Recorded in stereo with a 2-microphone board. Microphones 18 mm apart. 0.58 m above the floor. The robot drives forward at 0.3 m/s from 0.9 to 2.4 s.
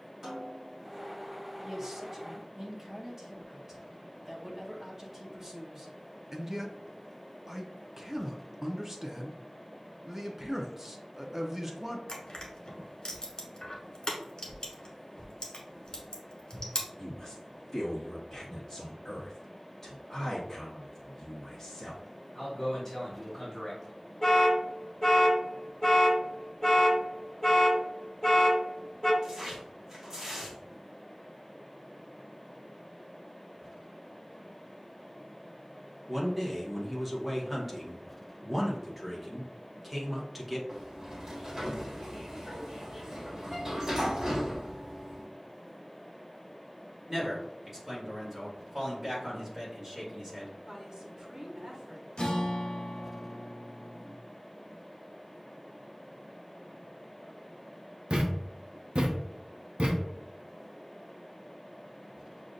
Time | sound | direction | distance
0.2 | a snare drum | 30° right (ahead or behind) | 2 m
1.6 | a man speaking | 20° right (ahead or behind) | 0.7 m
6.3 | a man speaking | 15° right (ahead or behind) | 0.6 m
12.1 | crushing | 40° left (ahead or behind) | 1.0 m
17.0 | a woman speaking | 20° left (ahead or behind) | 1.1 m
22.4 | a man speaking | 15° left (ahead or behind) | 1.9 m
24.2 | an alarm | 25° left (ahead or behind) | 1.3 m
29.2 | tearing paper | 25° right (ahead or behind) | 1.8 m
36.1 | a man speaking | 5° right (ahead or behind) | 1.0 m
40.7 | a sliding door | 30° right (ahead or behind) | 1.5 m
47.1 | a man speaking | 20° right (ahead or behind) | 2.0 m
50.7 | a woman speaking | 40° right (ahead or behind) | 1.3 m
52.2 | a guitar | 65° left (ahead or behind) | 0.8 m
58.1 | a thud | 75° right (ahead or behind) | 0.6 m